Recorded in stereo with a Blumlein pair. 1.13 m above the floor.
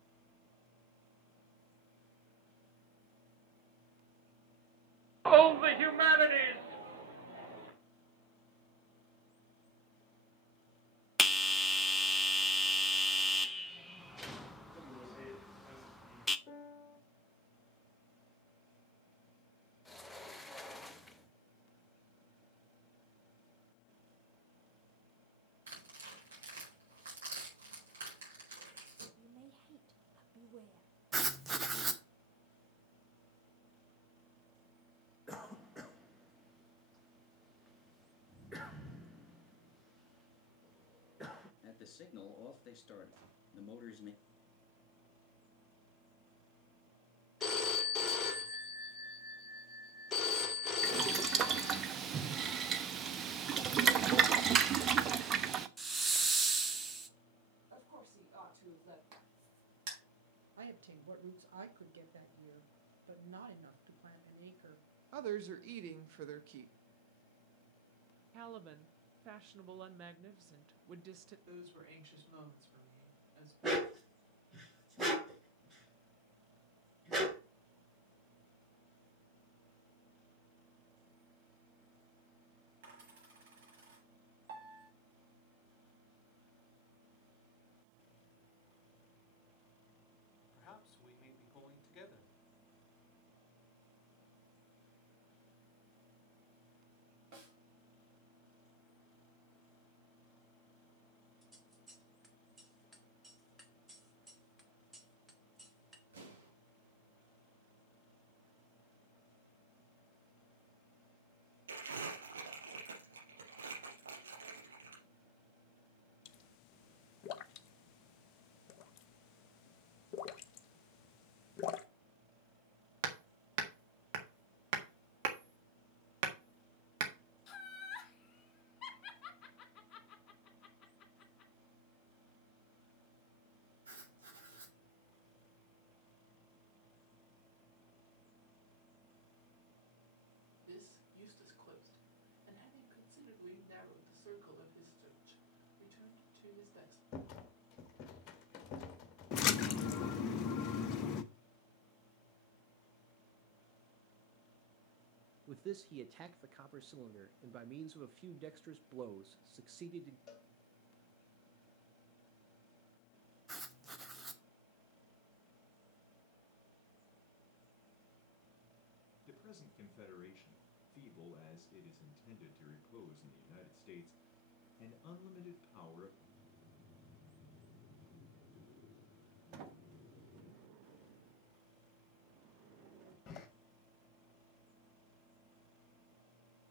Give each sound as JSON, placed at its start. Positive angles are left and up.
{"t": 5.2, "sound": "a shout", "azimuth_deg": -10, "distance_m": 0.5}
{"t": 11.2, "sound": "a bell", "azimuth_deg": 5, "distance_m": 0.7}
{"t": 16.5, "sound": "a piano", "azimuth_deg": 25, "distance_m": 1.9}
{"t": 19.9, "sound": "a sliding door", "azimuth_deg": 5, "distance_m": 0.7}
{"t": 25.7, "sound": "tearing paper", "azimuth_deg": -65, "distance_m": 4.5}
{"t": 29.2, "sound": "a woman speaking", "azimuth_deg": -30, "distance_m": 1.8}
{"t": 31.1, "sound": "writing", "azimuth_deg": -15, "distance_m": 1.0}
{"t": 35.3, "sound": "a cough", "azimuth_deg": -5, "distance_m": 1.5}
{"t": 41.6, "sound": "a man speaking", "azimuth_deg": 35, "distance_m": 3.0}
{"t": 43.1, "sound": "a gunshot", "azimuth_deg": -45, "distance_m": 2.5}
{"t": 47.4, "sound": "a phone ringing", "azimuth_deg": 20, "distance_m": 1.6}
{"t": 50.8, "sound": "boiling", "azimuth_deg": -25, "distance_m": 0.8}
{"t": 55.8, "sound": "a hiss", "azimuth_deg": -15, "distance_m": 0.9}
{"t": 57.7, "sound": "a woman speaking", "azimuth_deg": -70, "distance_m": 4.5}
{"t": 59.1, "sound": "a crack", "azimuth_deg": -45, "distance_m": 4.0}
{"t": 60.6, "sound": "a woman speaking", "azimuth_deg": -70, "distance_m": 1.3}
{"t": 65.1, "sound": "a woman speaking", "azimuth_deg": -45, "distance_m": 1.3}
{"t": 68.3, "sound": "a woman speaking", "azimuth_deg": -35, "distance_m": 0.8}
{"t": 71.5, "sound": "a woman speaking", "azimuth_deg": -50, "distance_m": 5.5}
{"t": 73.6, "sound": "a dog barking", "azimuth_deg": -20, "distance_m": 3.0}
{"t": 82.8, "sound": "a dropped coin", "azimuth_deg": -55, "distance_m": 5.5}
{"t": 84.5, "sound": "a piano", "azimuth_deg": -55, "distance_m": 1.5}
{"t": 90.5, "sound": "a man speaking", "azimuth_deg": 25, "distance_m": 3.0}
{"t": 97.3, "sound": "a snare drum", "azimuth_deg": -40, "distance_m": 4.0}
{"t": 101.4, "sound": "scissors", "azimuth_deg": -5, "distance_m": 1.8}
{"t": 106.1, "sound": "an explosion", "azimuth_deg": -65, "distance_m": 3.5}
{"t": 111.7, "sound": "crumpling", "azimuth_deg": -65, "distance_m": 4.5}
{"t": 116.2, "sound": "a pop", "azimuth_deg": 40, "distance_m": 0.7}
{"t": 123.0, "sound": "hammering", "azimuth_deg": -45, "distance_m": 1.6}
{"t": 127.5, "sound": "laughter", "azimuth_deg": 30, "distance_m": 3.0}
{"t": 133.8, "sound": "writing", "azimuth_deg": -70, "distance_m": 3.5}
{"t": 140.7, "sound": "a woman speaking", "azimuth_deg": -65, "distance_m": 5.0}
{"t": 147.1, "sound": "a rattle", "azimuth_deg": 35, "distance_m": 1.4}
{"t": 149.3, "sound": "a splash", "azimuth_deg": 35, "distance_m": 0.8}
{"t": 155.5, "sound": "a man speaking", "azimuth_deg": -35, "distance_m": 0.5}
{"t": 160.3, "sound": "a cowbell", "azimuth_deg": 30, "distance_m": 1.1}
{"t": 163.5, "sound": "writing", "azimuth_deg": -10, "distance_m": 1.0}
{"t": 169.3, "sound": "a man speaking", "azimuth_deg": 35, "distance_m": 2.5}
{"t": 176.2, "sound": "breathing", "azimuth_deg": 25, "distance_m": 1.5}
{"t": 179.5, "sound": "a sliding door", "azimuth_deg": -40, "distance_m": 1.4}
{"t": 183.3, "sound": "a door slam", "azimuth_deg": 30, "distance_m": 2.5}